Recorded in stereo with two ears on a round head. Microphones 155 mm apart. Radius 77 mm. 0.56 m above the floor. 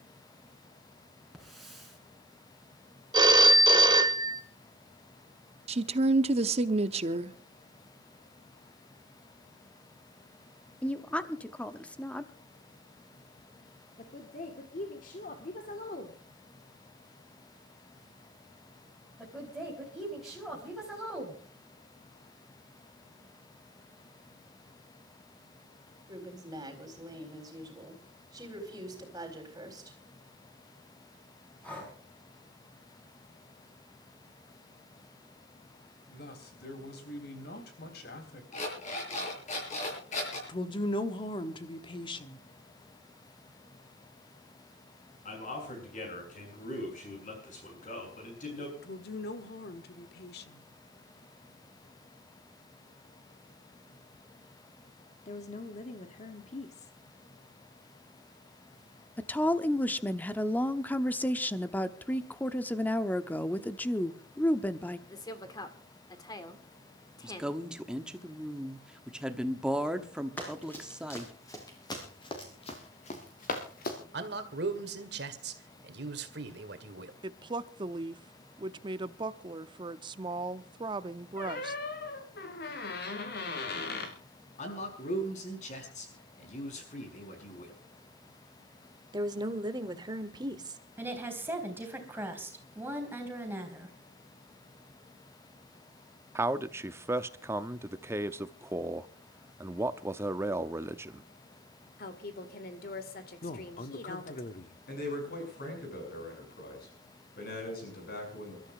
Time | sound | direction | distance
1.3 | a hiss | centre (ahead or behind) | 4 m
3.1 | a phone ringing | 25° right (ahead or behind) | 1.3 m
5.7 | a woman speaking | 35° right (ahead or behind) | 0.9 m
10.8 | a woman speaking | 5° left (ahead or behind) | 1.0 m
14.0 | a woman speaking | 50° left (ahead or behind) | 1.8 m
19.2 | a woman speaking | centre (ahead or behind) | 4 m
26.1 | a woman speaking | 20° right (ahead or behind) | 4 m
31.6 | breathing | 10° left (ahead or behind) | 5.5 m
36.1 | a man speaking | 65° left (ahead or behind) | 4 m
38.5 | an alarm clock | 45° left (ahead or behind) | 7 m
40.5 | a woman speaking | 30° left (ahead or behind) | 1.3 m
45.2 | a man speaking | 45° left (ahead or behind) | 7.5 m
48.8 | a woman speaking | 60° left (ahead or behind) | 1.4 m
55.2 | a woman speaking | 40° left (ahead or behind) | 1.3 m
59.2 | a woman speaking | 10° left (ahead or behind) | 0.8 m
65.1 | a woman speaking | 25° left (ahead or behind) | 1.8 m
67.2 | a woman speaking | 5° right (ahead or behind) | 1.1 m
70.4 | running footsteps | 10° left (ahead or behind) | 5.5 m
74.1 | a man speaking | 65° right (ahead or behind) | 2 m
77.2 | a woman speaking | 25° right (ahead or behind) | 0.6 m
81.4 | a squeak | 60° left (ahead or behind) | 2.5 m
84.6 | a man speaking | 45° left (ahead or behind) | 5.5 m
89.1 | a woman speaking | 25° right (ahead or behind) | 1.5 m
91.0 | a woman speaking | 10° right (ahead or behind) | 3.5 m
96.3 | a man speaking | 15° right (ahead or behind) | 0.6 m
102.0 | a woman speaking | 60° left (ahead or behind) | 2 m
103.4 | a man speaking | 45° left (ahead or behind) | 1.1 m
104.9 | a man speaking | 60° left (ahead or behind) | 7.5 m